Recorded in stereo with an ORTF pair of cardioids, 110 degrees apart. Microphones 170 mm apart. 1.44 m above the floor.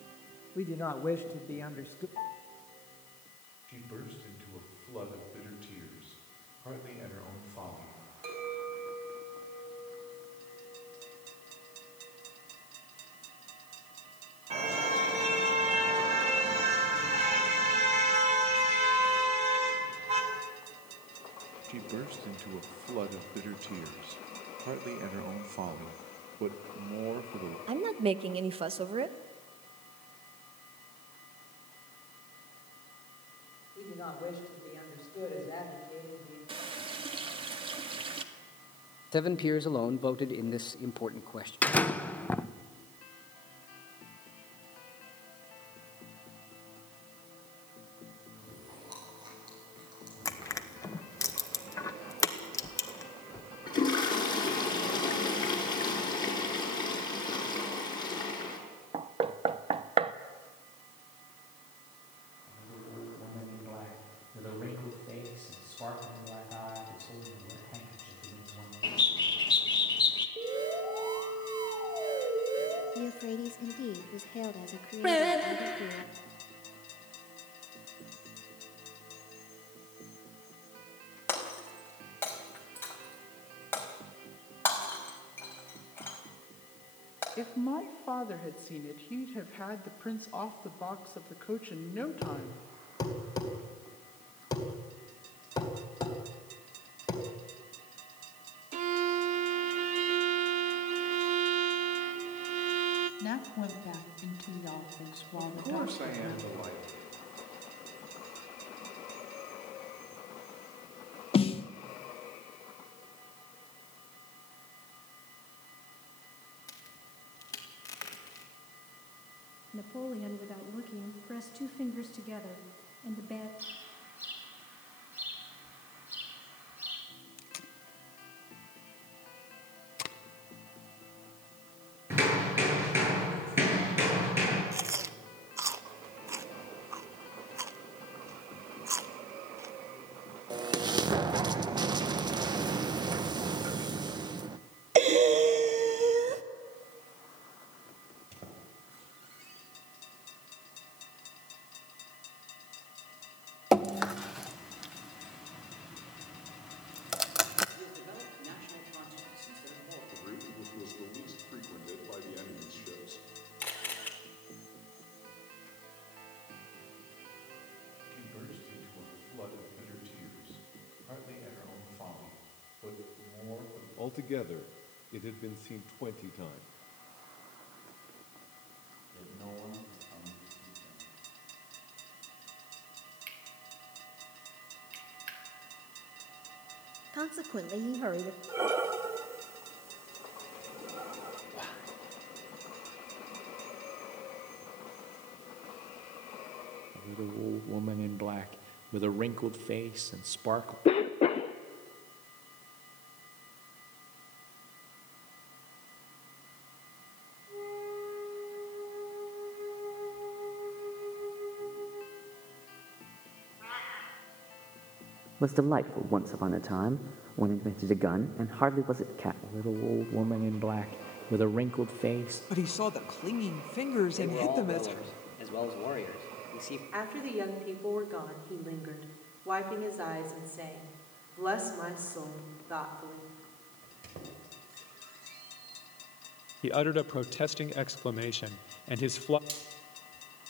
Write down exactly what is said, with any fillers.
We do not wish to be understood. She burst into a flood of bitter tears, partly at her own folly. She burst into a flood of bitter tears, partly at her own folly, but more for the... I'm not making any fuss over it. We do not wish to be understood as advocating the... Seven peers alone voted in this important question. Euphrates indeed was hailed as a creator of the field. If my father had seen it, he'd have had the prince off the box of the coach in no time. Knack went back into the office while the doctor... Of course I am delighted. Napoleon, without looking, pressed two fingers together, and the bat... Altogether, it had been seen twenty times. Yet no one has come to see them. Consequently, he hurried up. A little old woman in black with a wrinkled face and sparkle. Was delightful once upon a time. One invented a gun, and hardly was it cat. A little old woman in black with a wrinkled face. But he saw the clinging fingers they and hit them as... as well as warriors. You see, after the young people were gone, he lingered, wiping his eyes and saying, "Bless my soul," thoughtfully. He uttered a protesting exclamation, and his flush...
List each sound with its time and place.
0.6 s a man speaking: 15° left, 1.5 m
2.2 s a piano: 70° left, 1.4 m
3.7 s a man speaking: 5° right, 7.5 m
8.2 s a clink: 65° right, 5.5 m
14.5 s a car horn: 40° right, 6 m
21.7 s a man speaking: 60° right, 1.5 m
27.7 s a woman speaking: 35° right, 1.3 m
33.8 s a man speaking: 25° left, 8 m
36.5 s a running tap: 35° right, 1.9 m
39.1 s a man speaking: 25° left, 0.7 m
41.6 s a door slam: 10° left, 0.9 m
48.4 s chewing: 25° right, 7.5 m
50.2 s crushing: 20° left, 1.8 m
53.7 s a toilet flushing: 25° left, 6 m
58.9 s knocking: 35° right, 0.9 m
62.5 s a man speaking: 10° right, 7.5 m
68.8 s a bird: 25° left, 1.6 m
70.4 s an alarm: 25° right, 4.5 m
73.0 s a woman speaking: 55° left, 1.6 m
75.0 s singing: 5° right, 2.5 m
81.3 s breaking glass: 10° left, 4.5 m
87.4 s a woman speaking: 10° left, 2.5 m
92.2 s a thud: 25° left, 3.5 m
98.7 s a violin: 50° right, 0.9 m
103.2 s a woman speaking: 65° left, 2.5 m
105.4 s a man speaking: 70° right, 4 m
111.3 s a snare drum: 35° left, 0.9 m
116.7 s a crack: 20° left, 4 m
119.7 s a woman speaking: straight ahead, 2.5 m
123.6 s a bird: 10° right, 4 m
127.4 s tape being pulled: 60° left, 1.0 m
132.1 s hammering: 15° right, 9.5 m
134.7 s chewing: 15° right, 0.7 m
140.5 s an explosion: 25° right, 1.0 m
144.9 s breathing: 45° right, 1.1 m
148.3 s a squeak: 40° right, 5 m
153.7 s dripping: 5° right, 1.0 m
157.8 s a man speaking: 60° right, 5 m
160.1 s a man speaking: 25° left, 4.5 m
163.6 s a camera shutter: 10° left, 3.5 m
168.1 s a man speaking: 5° right, 9 m
174.0 s a man speaking: 45° left, 1.0 m
179.1 s a man speaking: 25° right, 8 m
183.3 s cutlery clinking: 55° right, 3.5 m
187.1 s a woman speaking: 25° right, 1.3 m
188.5 s breathing: 15° right, 0.6 m
191.5 s whispering: 10° left, 0.9 m
196.9 s a man speaking: 45° right, 1.0 m
200.8 s a cough: 35° left, 0.7 m
207.5 s a flute: 30° right, 10 m
213.6 s a cat meowing: 10° left, 7 m
215.4 s a man speaking: 15° right, 0.7 m
219.4 s a man speaking: 15° right, 0.6 m
222.5 s a woman speaking: 35° left, 1.0 m
224.1 s a man speaking: 50° left, 2.5 m
226.9 s a woman speaking: 10° right, 4.5 m
233.8 s a squeak: 60° right, 5 m
236.6 s a man speaking: 35° left, 0.7 m
239.5 s frying: 30° right, 3 m